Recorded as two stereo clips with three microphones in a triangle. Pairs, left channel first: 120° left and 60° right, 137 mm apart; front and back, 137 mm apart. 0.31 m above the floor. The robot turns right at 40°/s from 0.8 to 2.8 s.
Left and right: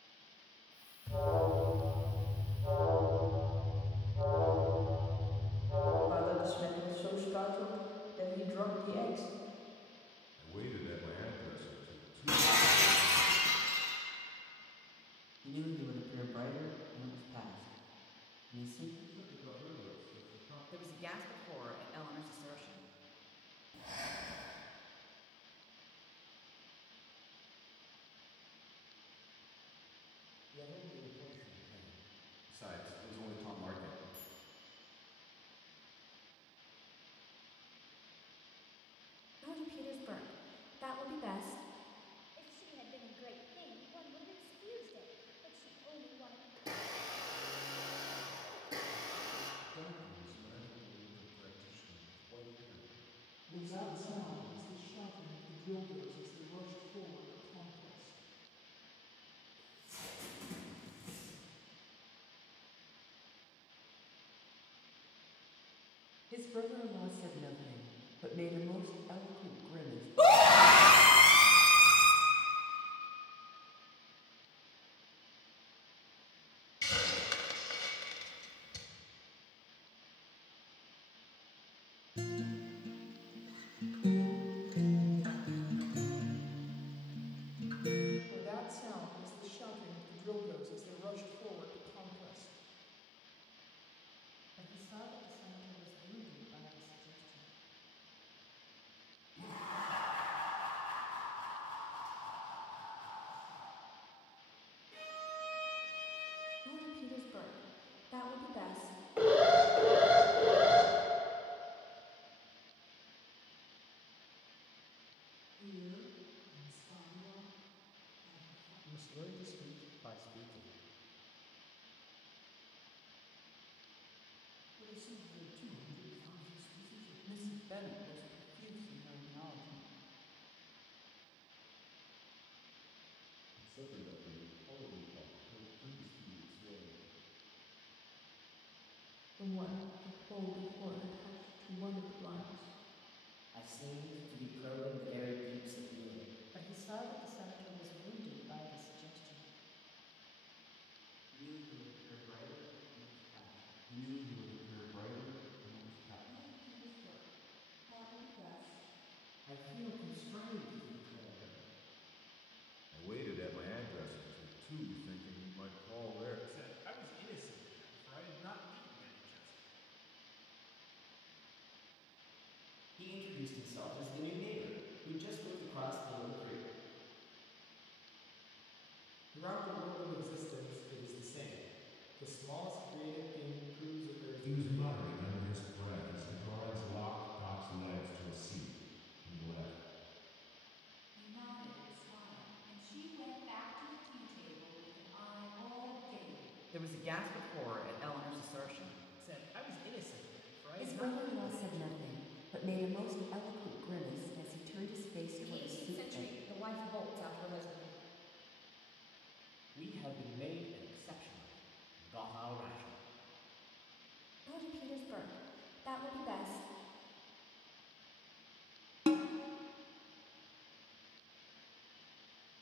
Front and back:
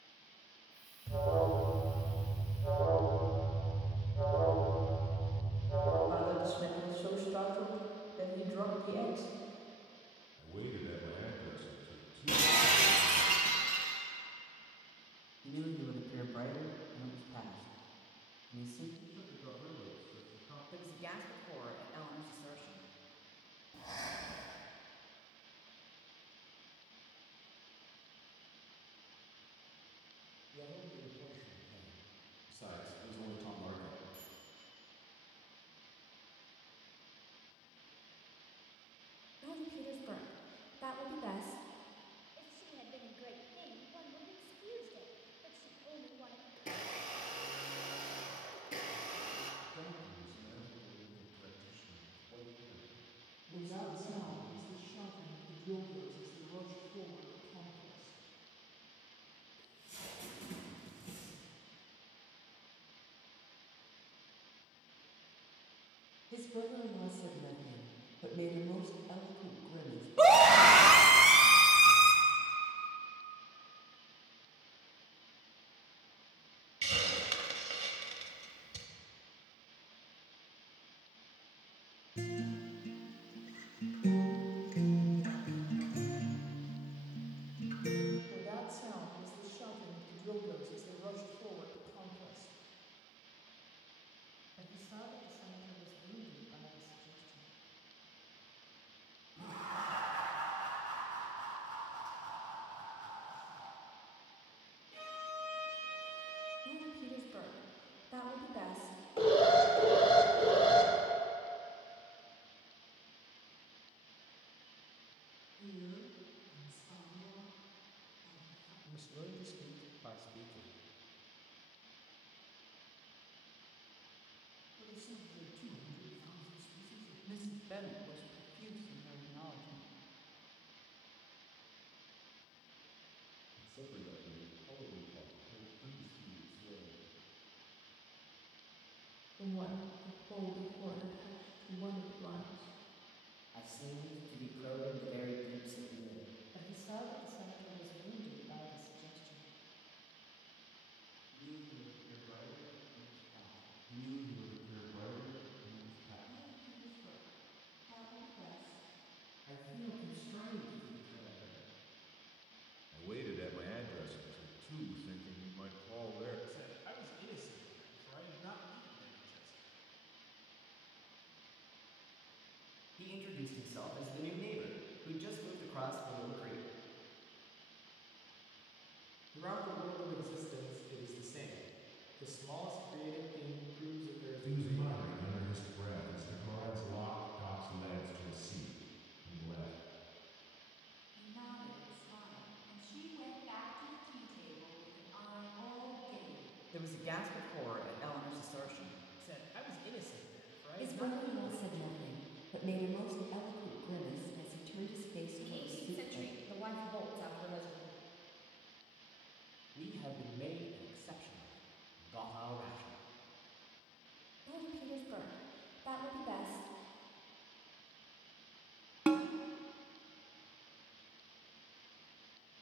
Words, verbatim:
Father, the smell was so startled that he dropped the axe. I waited at my address until two. He knew he would appear brighter when it was past. And he secretly got rid of it. There was a gasp of horror at Eleanor's assertion. Yeah, only the portion of him. Besides, it was only Tom Martin. Go to Petersburg. That will be best. If she had been a great thing, one would have excused it. But she only wanted to... Doctors and medical practitioners, what do you do? Without sound is the shouting of the builders as they rush forward the conquest. His brother-in-law said nothing, but made a most eloquent grimace. Without sound was the shouting of the builders as they rushed forward to conquest. But he saw that the senator was wounded by the suggestion. Go to Petersburg. That will be best. Here, in Spania, you must learn to speak by speaking. What is some of the two hundred thousand species of Missus Bennet was profuse in her acknowledgement. Something that we probably thought her undisputed sway. The one a pole before attached to one of the blinds. I seemed to be probing the very deeps of the earth. But he saw that the senator was wounded by the suggestion. He knew he would appear brighter in his path. He knew he would appear brighter in his path. I feel constrained to declare. I waited at my address until two, thinking he might call there. I said I was innocent, for I did not need an address. He introduced himself as the new neighbor who just moved across the little creek. Throughout the world of existence, it is the same. The smallest creative thing proves that there is. He was muttering under his breath as the guards locked Doc's legs to a seat and left. He nodded and smiled, and she went back to the tea table with an eye all gay. There was a gasp of horror at Eleanor's assertion. Said I was innocent, right? His brother-in-law said nothing, but made a most eloquent grimace as he turned his face toward the eighteenth century, the wife bolts after her husband. We have been made an exception. Got our ration. Go to Petersburg. That will be best.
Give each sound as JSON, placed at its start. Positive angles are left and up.
{"t": 1.1, "sound": "an alarm", "azimuth_deg": -135, "distance_m": 2.0}
{"t": 6.1, "sound": "a woman speaking", "azimuth_deg": 150, "distance_m": 1.5}
{"t": 10.4, "sound": "a man speaking", "azimuth_deg": 150, "distance_m": 1.8}
{"t": 12.3, "sound": "breaking glass", "azimuth_deg": 10, "distance_m": 1.5}
{"t": 15.4, "sound": "a man speaking", "azimuth_deg": -45, "distance_m": 1.3}
{"t": 19.0, "sound": "a man speaking", "azimuth_deg": -75, "distance_m": 2.0}
{"t": 20.7, "sound": "a woman speaking", "azimuth_deg": 25, "distance_m": 1.1}
{"t": 23.7, "sound": "breathing", "azimuth_deg": -60, "distance_m": 0.9}
{"t": 30.5, "sound": "a man speaking", "azimuth_deg": 135, "distance_m": 1.2}
{"t": 32.5, "sound": "a man speaking", "azimuth_deg": 15, "distance_m": 2.0}
{"t": 34.1, "sound": "a microwave", "azimuth_deg": -50, "distance_m": 3.5}
{"t": 39.4, "sound": "a woman speaking", "azimuth_deg": 25, "distance_m": 1.0}
{"t": 42.4, "sound": "a woman speaking", "azimuth_deg": 150, "distance_m": 0.9}
{"t": 46.6, "sound": "a blender", "azimuth_deg": 0, "distance_m": 1.3}
{"t": 49.6, "sound": "a man speaking", "azimuth_deg": 65, "distance_m": 1.6}
{"t": 53.5, "sound": "a woman speaking", "azimuth_deg": 80, "distance_m": 1.5}
{"t": 59.6, "sound": "tape being pulled", "azimuth_deg": 10, "distance_m": 2.5}
{"t": 66.3, "sound": "a woman speaking", "azimuth_deg": 15, "distance_m": 1.3}
{"t": 70.2, "sound": "a scream", "azimuth_deg": 95, "distance_m": 1.4}
{"t": 76.8, "sound": "a hiss", "azimuth_deg": 175, "distance_m": 0.8}
{"t": 82.2, "sound": "a guitar", "azimuth_deg": -10, "distance_m": 0.8}
{"t": 88.3, "sound": "a woman speaking", "azimuth_deg": -145, "distance_m": 1.5}
{"t": 94.6, "sound": "a woman speaking", "azimuth_deg": -125, "distance_m": 1.4}
{"t": 99.4, "sound": "laughter", "azimuth_deg": 125, "distance_m": 3.0}
{"t": 104.9, "sound": "a violin", "azimuth_deg": 30, "distance_m": 3.5}
{"t": 106.7, "sound": "a woman speaking", "azimuth_deg": 140, "distance_m": 1.2}
{"t": 109.2, "sound": "an alarm", "azimuth_deg": 15, "distance_m": 1.2}
{"t": 115.6, "sound": "a woman speaking", "azimuth_deg": -50, "distance_m": 3.0}
{"t": 118.8, "sound": "a man speaking", "azimuth_deg": 90, "distance_m": 0.9}
{"t": 124.8, "sound": "a man speaking", "azimuth_deg": -30, "distance_m": 2.0}
{"t": 127.2, "sound": "a woman speaking", "azimuth_deg": -100, "distance_m": 1.1}
{"t": 133.6, "sound": "a man speaking", "azimuth_deg": -50, "distance_m": 1.3}
{"t": 139.4, "sound": "a woman speaking", "azimuth_deg": -65, "distance_m": 1.1}
{"t": 143.5, "sound": "a man speaking", "azimuth_deg": -30, "distance_m": 2.0}
{"t": 146.5, "sound": "a woman speaking", "azimuth_deg": 35, "distance_m": 1.7}
{"t": 151.3, "sound": "a man speaking", "azimuth_deg": 45, "distance_m": 3.5}
{"t": 153.9, "sound": "a man speaking", "azimuth_deg": 150, "distance_m": 1.5}
{"t": 156.3, "sound": "a woman speaking", "azimuth_deg": -65, "distance_m": 3.0}
{"t": 159.4, "sound": "a man speaking", "azimuth_deg": 0, "distance_m": 2.5}
{"t": 162.9, "sound": "a man speaking", "azimuth_deg": 90, "distance_m": 0.9}
{"t": 166.5, "sound": "a man speaking", "azimuth_deg": 50, "distance_m": 1.5}
{"t": 173.0, "sound": "a man speaking", "azimuth_deg": -75, "distance_m": 1.6}
{"t": 179.3, "sound": "a man speaking", "azimuth_deg": 95, "distance_m": 2.5}
{"t": 184.4, "sound": "a man speaking", "azimuth_deg": 125, "distance_m": 3.0}
{"t": 191.2, "sound": "a woman speaking", "azimuth_deg": -35, "distance_m": 2.5}
{"t": 196.7, "sound": "a woman speaking", "azimuth_deg": 5, "distance_m": 1.0}
{"t": 199.2, "sound": "a man speaking", "azimuth_deg": -25, "distance_m": 0.9}
{"t": 200.8, "sound": "a woman speaking", "azimuth_deg": 0, "distance_m": 1.4}
{"t": 205.4, "sound": "a woman speaking", "azimuth_deg": 70, "distance_m": 1.8}
{"t": 209.8, "sound": "a man speaking", "azimuth_deg": -125, "distance_m": 1.0}
{"t": 214.5, "sound": "a woman speaking", "azimuth_deg": -160, "distance_m": 1.2}
{"t": 219.1, "sound": "a snare drum", "azimuth_deg": -100, "distance_m": 0.7}